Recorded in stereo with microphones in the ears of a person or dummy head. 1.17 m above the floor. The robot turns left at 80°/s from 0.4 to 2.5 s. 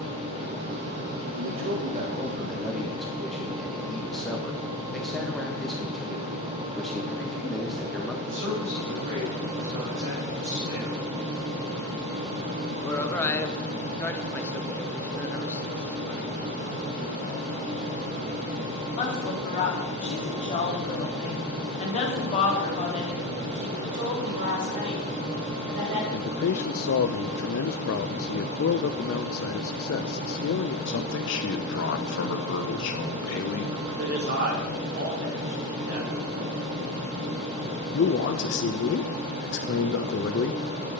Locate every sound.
1.3 s a man speaking: 85° right, 1.6 m; by 8.2 s straight behind, 1.6 m
8.2 s a man speaking: 50° right (ahead or behind), 5.5 m
12.8 s a man speaking: 15° left (ahead or behind), 1.4 m
19.0 s a woman speaking: 35° left (ahead or behind), 2.5 m
23.8 s a woman speaking: 65° right (ahead or behind), 6 m
26.1 s a man speaking: 65° left (ahead or behind), 0.5 m
30.9 s a man speaking: 60° left (ahead or behind), 1.3 m
33.9 s a man speaking: 50° right (ahead or behind), 3.5 m
37.9 s a man speaking: 60° left (ahead or behind), 0.8 m